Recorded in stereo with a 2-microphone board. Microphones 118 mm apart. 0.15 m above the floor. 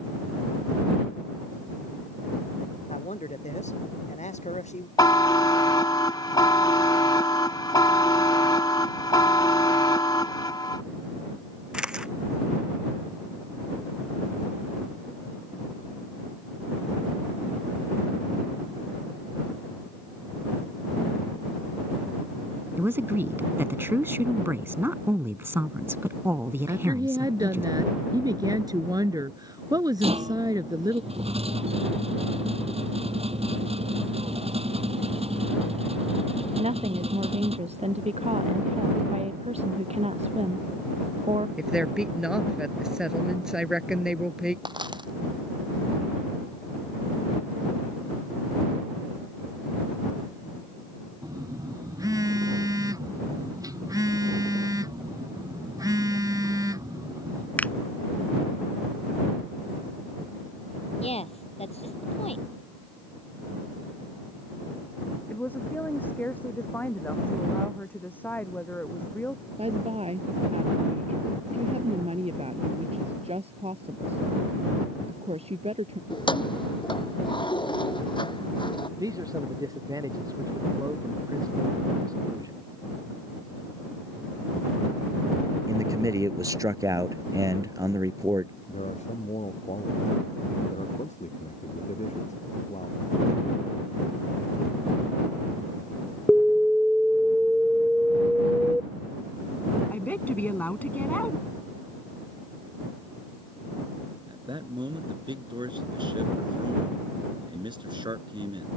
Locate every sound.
2.9 s a man speaking: 80° left
5.0 s a buzzer: 35° left (ahead or behind)
11.7 s a camera shutter: 5° right (ahead or behind)
22.8 s a man speaking: 20° right (ahead or behind)
26.7 s a woman speaking: 35° right (ahead or behind)
30.0 s a rattle: 60° right (ahead or behind)
36.6 s a woman speaking: 65° right (ahead or behind)
41.6 s a woman speaking: 5° right (ahead or behind)
44.6 s a dropped coin: 40° right (ahead or behind)
51.2 s a phone buzzing: 30° right (ahead or behind)
57.6 s a finger snap: 15° left (ahead or behind)
61.0 s a woman speaking: 60° left (ahead or behind)
65.3 s a woman speaking: 15° left (ahead or behind)
69.6 s a woman speaking: 60° right (ahead or behind)
76.1 s keys jangling: 45° left (ahead or behind)
79.0 s a man speaking: 30° right (ahead or behind)
85.7 s a man speaking: 30° right (ahead or behind)
88.7 s a man speaking: 80° left
96.3 s an alarm: centre (ahead or behind)
99.9 s a woman speaking: 15° left (ahead or behind)
104.3 s a man speaking: 40° right (ahead or behind)